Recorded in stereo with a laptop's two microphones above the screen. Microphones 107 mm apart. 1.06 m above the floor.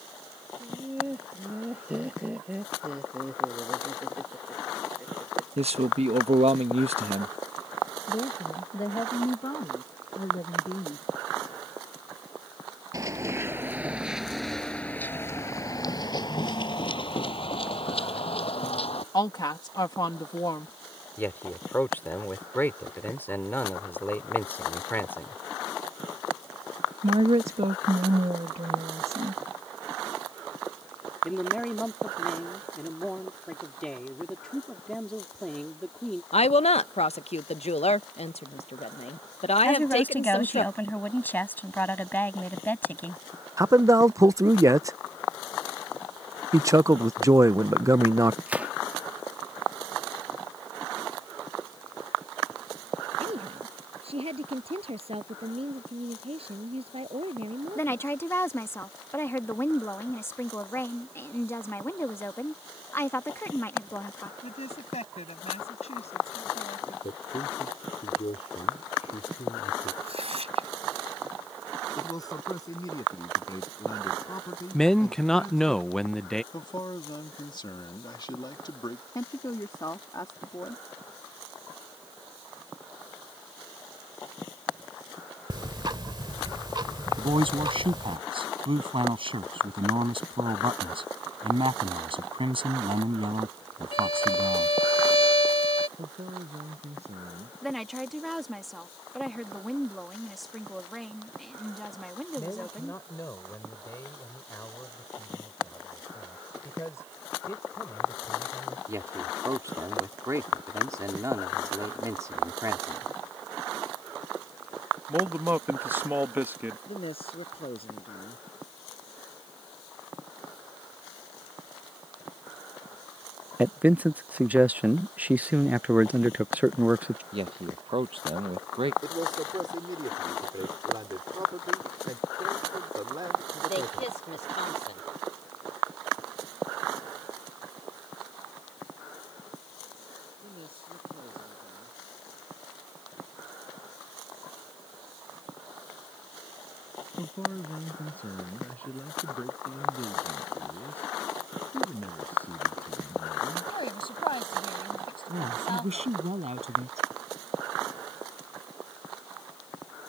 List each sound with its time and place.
0.6 s laughter: 15° right (ahead or behind); by 5.5 s centre (ahead or behind)
5.6 s a man speaking: 75° right (ahead or behind)
8.1 s a woman speaking: 40° left (ahead or behind)
12.9 s running footsteps: 30° right (ahead or behind); by 19.0 s 70° left (ahead or behind)
19.1 s a woman speaking: 40° left (ahead or behind)
21.2 s a man speaking: 20° left (ahead or behind)
27.0 s a woman speaking: 70° right (ahead or behind)
31.2 s a man speaking: 5° left (ahead or behind)
36.3 s a woman speaking: 75° left (ahead or behind)
39.6 s a woman speaking: 15° left (ahead or behind)
43.6 s a man speaking: 30° right (ahead or behind)
48.5 s a gunshot: 15° right (ahead or behind)
53.2 s a woman speaking: 65° right (ahead or behind)
57.8 s a woman speaking: 25° left (ahead or behind)
64.4 s a woman speaking: 90° left
67.0 s a man speaking: 75° left (ahead or behind)
70.0 s tearing paper: 70° right (ahead or behind)
72.0 s a man speaking: 35° left (ahead or behind)
74.7 s a man speaking: 5° left (ahead or behind)
76.5 s a man speaking: 40° left (ahead or behind)
79.2 s a woman speaking: 35° left (ahead or behind)
85.5 s ticking: 45° right (ahead or behind)
87.2 s a man speaking: 55° right (ahead or behind)
93.9 s a violin: 60° left (ahead or behind)
96.0 s a man speaking: 90° right
97.6 s a woman speaking: centre (ahead or behind)
102.4 s a man speaking: 25° left (ahead or behind)
108.9 s a man speaking: 30° right (ahead or behind)
115.1 s a man speaking: 20° right (ahead or behind)
116.9 s a man speaking: 60° left (ahead or behind)
123.6 s a man speaking: 15° right (ahead or behind)
127.3 s a man speaking: 60° right (ahead or behind)
129.0 s a man speaking: 40° right (ahead or behind)
133.7 s a woman speaking: 85° left
140.4 s a man speaking: 55° right (ahead or behind)
147.2 s a man speaking: 15° left (ahead or behind)
153.7 s a woman speaking: 55° left (ahead or behind)
155.3 s a woman speaking: 80° right